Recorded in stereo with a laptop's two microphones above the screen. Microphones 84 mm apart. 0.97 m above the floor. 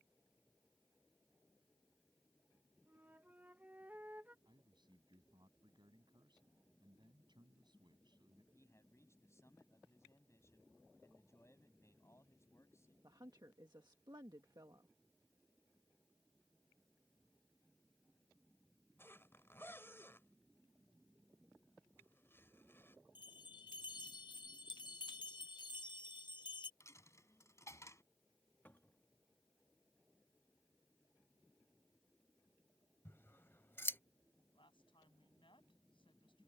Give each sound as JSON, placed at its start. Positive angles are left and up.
{"t": 2.9, "sound": "a flute", "side_deg": -20}
{"t": 4.5, "sound": "a man speaking", "side_deg": -60}
{"t": 8.5, "sound": "a man speaking", "side_deg": 35}
{"t": 13.0, "sound": "a woman speaking", "side_deg": -55}
{"t": 19.0, "sound": "a zipper", "side_deg": 30}
{"t": 23.1, "sound": "a bell", "side_deg": 60}
{"t": 26.8, "sound": "a dropped coin", "side_deg": 35}
{"t": 28.6, "sound": "a cupboard door", "side_deg": 20}
{"t": 33.0, "sound": "scissors", "side_deg": 30}
{"t": 34.5, "sound": "a woman speaking", "side_deg": 80}